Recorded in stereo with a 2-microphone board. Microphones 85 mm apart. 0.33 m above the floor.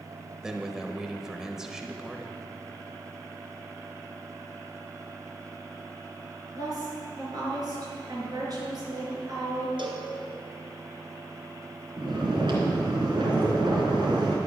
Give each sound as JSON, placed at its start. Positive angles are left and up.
{"t": 0.4, "sound": "a man speaking", "side_deg": -5, "distance_m": 1.3}
{"t": 6.5, "sound": "a woman speaking", "side_deg": -45, "distance_m": 4.5}
{"t": 9.8, "sound": "a cowbell", "side_deg": -70, "distance_m": 2.5}
{"t": 12.0, "sound": "snoring", "side_deg": -55, "distance_m": 3.0}